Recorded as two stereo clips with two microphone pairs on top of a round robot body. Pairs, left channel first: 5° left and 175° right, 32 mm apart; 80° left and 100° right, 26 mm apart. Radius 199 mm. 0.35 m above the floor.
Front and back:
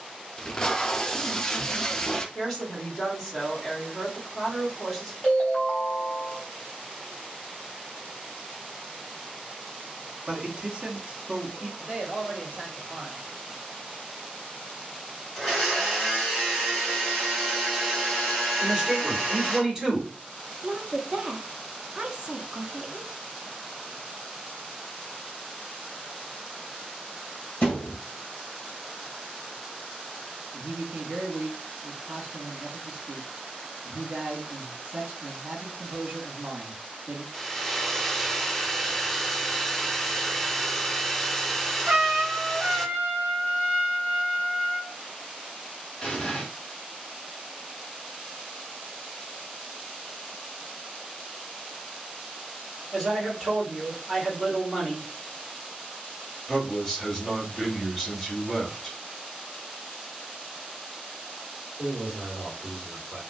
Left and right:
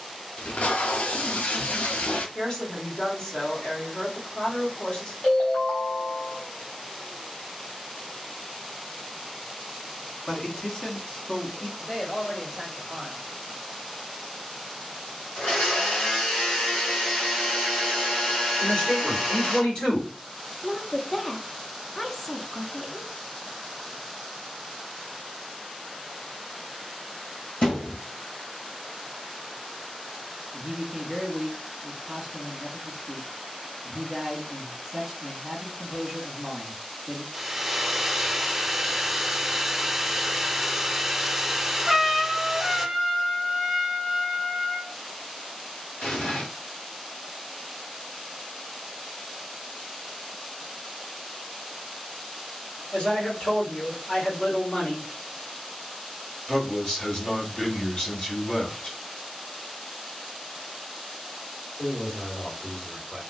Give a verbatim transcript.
Scarcely had he done so, ere he heard the clatter of horses. But it isn't so easy. They had already attacked the farm. In the stateroom, B twenty-two. Look at that. I say, Gotham. He became very weak, his costume and never to speak, and he died in such an unhappy composure of mind that he... As I have told you, I had little money. Douglas has not been here since you left. Clearly not all pleased with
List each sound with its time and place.
0.4 s tape being pulled: 70° left, 0.5 m
2.4 s a woman speaking: 90° left, 1.5 m
5.2 s a ringtone: 65° left, 1.3 m
10.3 s a man speaking: 130° left, 0.9 m
11.8 s a man speaking: 155° left, 1.6 m
15.3 s a blender: 90° left, 1.2 m
18.6 s a man speaking: 120° left, 2.0 m
20.6 s a woman speaking: 150° left, 0.8 m
27.6 s a thud: 55° left, 0.8 m
30.5 s a man speaking: 160° right, 1.3 m
37.3 s a hair dryer: 55° right, 0.7 m
41.9 s a trumpet: 160° left, 1.0 m
46.0 s an explosion: 60° left, 1.4 m
52.9 s a man speaking: 95° left, 1.7 m
56.5 s a man speaking: 75° left, 1.7 m
61.8 s a man speaking: 145° left, 1.8 m